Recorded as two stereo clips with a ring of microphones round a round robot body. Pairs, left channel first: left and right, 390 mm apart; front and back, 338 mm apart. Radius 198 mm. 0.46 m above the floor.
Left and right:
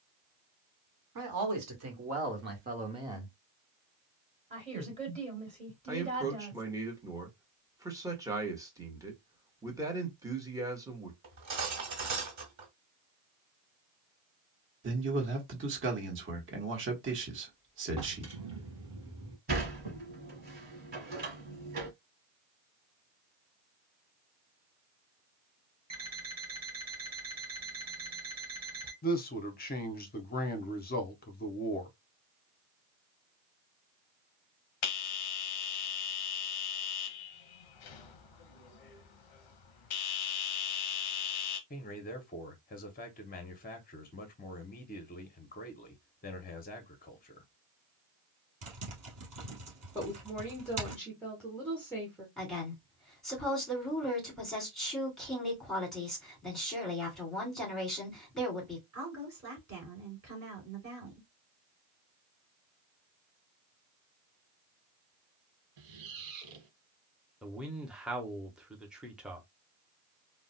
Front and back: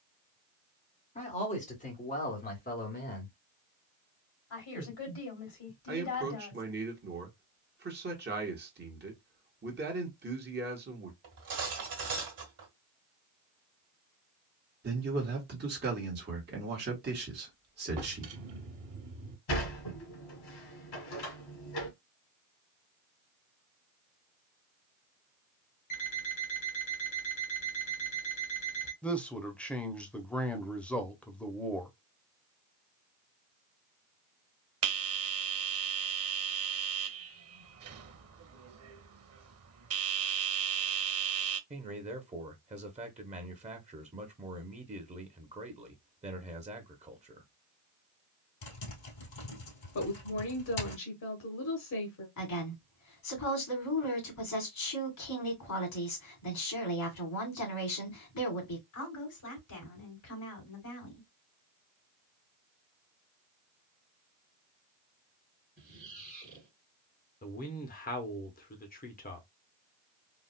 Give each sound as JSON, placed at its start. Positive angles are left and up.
{"t": 1.1, "sound": "a man speaking", "azimuth_deg": -70, "distance_m": 1.7}
{"t": 4.5, "sound": "a woman speaking", "azimuth_deg": -15, "distance_m": 2.5}
{"t": 5.9, "sound": "a man speaking", "azimuth_deg": -165, "distance_m": 1.1}
{"t": 11.2, "sound": "cutlery clinking", "azimuth_deg": -140, "distance_m": 1.5}
{"t": 14.8, "sound": "a man speaking", "azimuth_deg": -135, "distance_m": 1.1}
{"t": 18.0, "sound": "a drawer", "azimuth_deg": -165, "distance_m": 1.2}
{"t": 19.5, "sound": "a sliding door", "azimuth_deg": -20, "distance_m": 1.4}
{"t": 25.9, "sound": "an alarm clock", "azimuth_deg": -40, "distance_m": 1.8}
{"t": 29.0, "sound": "a man speaking", "azimuth_deg": 80, "distance_m": 0.7}
{"t": 34.8, "sound": "a bell", "azimuth_deg": 130, "distance_m": 0.6}
{"t": 41.7, "sound": "a man speaking", "azimuth_deg": 130, "distance_m": 0.8}
{"t": 48.6, "sound": "typing on a keyboard", "azimuth_deg": -40, "distance_m": 2.0}
{"t": 50.0, "sound": "a woman speaking", "azimuth_deg": 5, "distance_m": 1.0}
{"t": 52.4, "sound": "a woman speaking", "azimuth_deg": 0, "distance_m": 1.9}
{"t": 58.9, "sound": "a woman speaking", "azimuth_deg": -35, "distance_m": 2.5}
{"t": 65.8, "sound": "a squeak", "azimuth_deg": -110, "distance_m": 1.0}
{"t": 67.4, "sound": "a man speaking", "azimuth_deg": -5, "distance_m": 0.7}